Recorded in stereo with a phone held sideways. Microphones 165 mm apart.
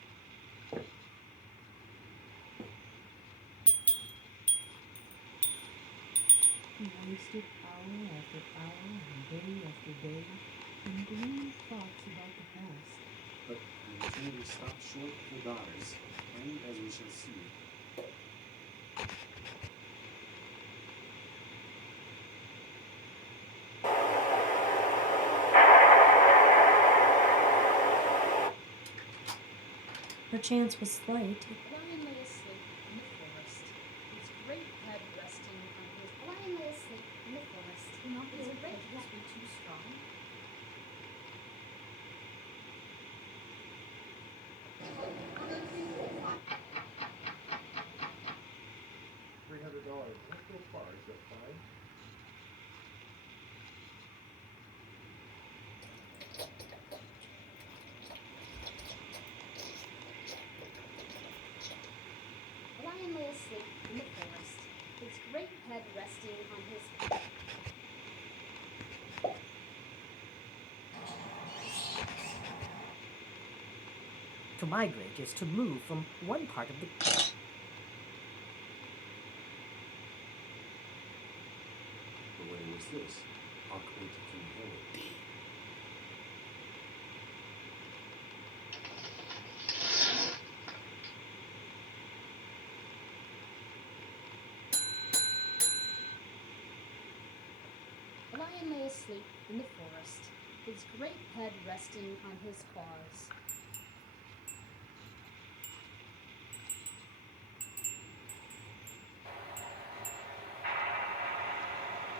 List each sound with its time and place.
0.7 s footsteps: 15° right (ahead or behind), 1.1 m; by 2.7 s 60° right (ahead or behind), 1.6 m
3.7 s a bell: 10° left (ahead or behind), 0.6 m
6.8 s a woman speaking: 50° right (ahead or behind), 0.7 m
13.5 s a man speaking: 20° right (ahead or behind), 1.9 m
18.0 s a pop: 35° left (ahead or behind), 1.6 m
23.8 s an explosion: 55° left (ahead or behind), 1.2 m
28.9 s crushing: 45° right (ahead or behind), 3 m
30.3 s a woman speaking: 45° right (ahead or behind), 0.5 m
31.6 s a woman speaking: 75° left (ahead or behind), 1.1 m
36.2 s a woman speaking: 15° right (ahead or behind), 1.0 m
38.0 s a woman speaking: 45° right (ahead or behind), 1.3 m
44.8 s a bird: 55° right (ahead or behind), 1.2 m
46.5 s ticking: 40° left (ahead or behind), 2 m
49.5 s a man speaking: 70° right (ahead or behind), 1.4 m
55.8 s chewing: 70° left (ahead or behind), 1.8 m
62.8 s a woman speaking: 10° left (ahead or behind), 1.6 m
67.1 s a pop: 35° left (ahead or behind), 2.5 m
70.9 s a squeak: 65° left (ahead or behind), 1.4 m
74.6 s a man speaking: 10° left (ahead or behind), 0.5 m
77.0 s a camera shutter: 40° left (ahead or behind), 1.6 m
82.4 s a man speaking: 25° right (ahead or behind), 1.7 m
84.9 s whispering: 45° left (ahead or behind), 0.9 m
88.7 s tearing paper: 15° right (ahead or behind), 1.9 m
94.7 s a buzzer: 70° right (ahead or behind), 2 m
98.3 s a woman speaking: 25° left (ahead or behind), 0.9 m
103.5 s a bell: 55° right (ahead or behind), 1.7 m
109.2 s an explosion: 70° right (ahead or behind), 1.8 m